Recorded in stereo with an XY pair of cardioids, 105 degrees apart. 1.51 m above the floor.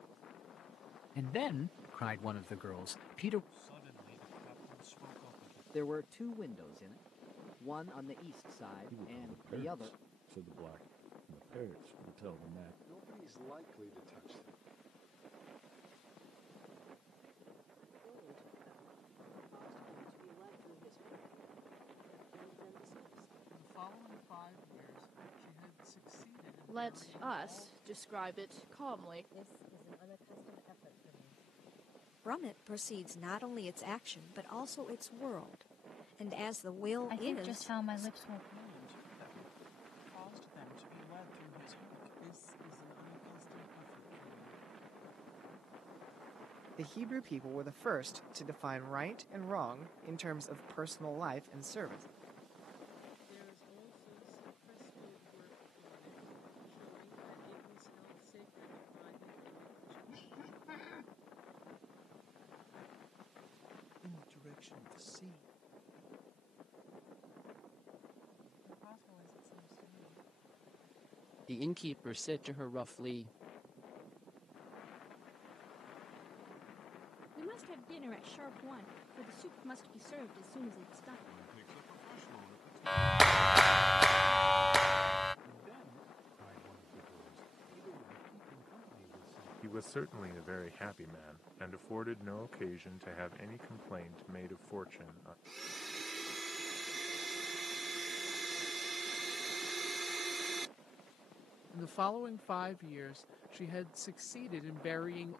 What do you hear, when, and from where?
1.1 s a man speaking: 55° left
3.5 s a man speaking: 60° left
5.7 s a man speaking: 15° left
8.9 s a man speaking: 70° right
12.8 s a man speaking: 10° right
18.0 s a woman speaking: 55° right
23.5 s a woman speaking: 55° left
26.7 s a woman speaking: 35° right
29.3 s a woman speaking: 55° left
32.2 s a woman speaking: 35° left
37.1 s a woman speaking: 55° left
38.5 s a woman speaking: 65° left
42.2 s a woman speaking: 65° left
46.8 s a man speaking: 50° right
53.2 s a woman speaking: 70° left
60.1 s laughter: 45° left
64.0 s a man speaking: 20° right
68.7 s a woman speaking: 70° left
71.5 s a woman speaking: 5° right
77.3 s a woman speaking: 10° left
81.3 s a man speaking: 65° left
82.9 s a clap: 5° left
85.5 s a man speaking: 20° right
89.6 s a man speaking: 5° left
95.5 s a blender: 45° right
101.7 s a woman speaking: 45° left